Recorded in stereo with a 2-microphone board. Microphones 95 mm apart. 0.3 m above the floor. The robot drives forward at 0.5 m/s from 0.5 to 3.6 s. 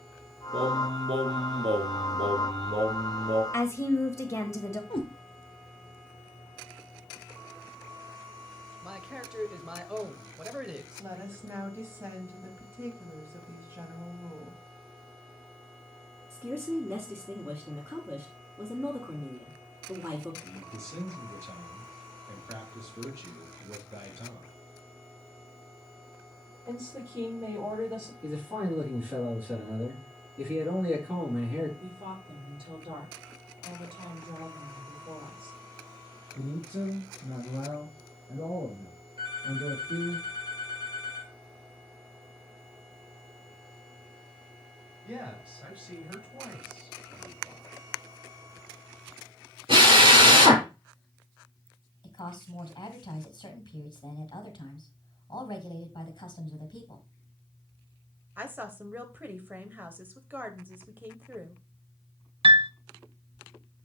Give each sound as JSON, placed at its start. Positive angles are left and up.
{"t": 0.5, "sound": "singing", "side_deg": -65, "distance_m": 1.3}
{"t": 3.5, "sound": "a woman speaking", "side_deg": 30, "distance_m": 1.3}
{"t": 4.9, "sound": "a cat meowing", "side_deg": 65, "distance_m": 2.0}
{"t": 8.8, "sound": "a man speaking", "side_deg": -10, "distance_m": 0.9}
{"t": 11.0, "sound": "a woman speaking", "side_deg": -25, "distance_m": 1.9}
{"t": 16.3, "sound": "a woman speaking", "side_deg": -25, "distance_m": 2.0}
{"t": 20.4, "sound": "a man speaking", "side_deg": -35, "distance_m": 4.0}
{"t": 26.7, "sound": "a woman speaking", "side_deg": -30, "distance_m": 6.0}
{"t": 28.2, "sound": "a man speaking", "side_deg": -20, "distance_m": 4.5}
{"t": 31.8, "sound": "a woman speaking", "side_deg": -70, "distance_m": 4.5}
{"t": 36.3, "sound": "a man speaking", "side_deg": -30, "distance_m": 3.5}
{"t": 39.2, "sound": "a phone ringing", "side_deg": -65, "distance_m": 4.0}
{"t": 45.0, "sound": "a man speaking", "side_deg": -15, "distance_m": 5.5}
{"t": 49.7, "sound": "a drill", "side_deg": -65, "distance_m": 5.0}
{"t": 52.0, "sound": "a woman speaking", "side_deg": 55, "distance_m": 1.8}
{"t": 58.4, "sound": "a woman speaking", "side_deg": -20, "distance_m": 1.0}
{"t": 62.4, "sound": "a piano", "side_deg": -70, "distance_m": 0.7}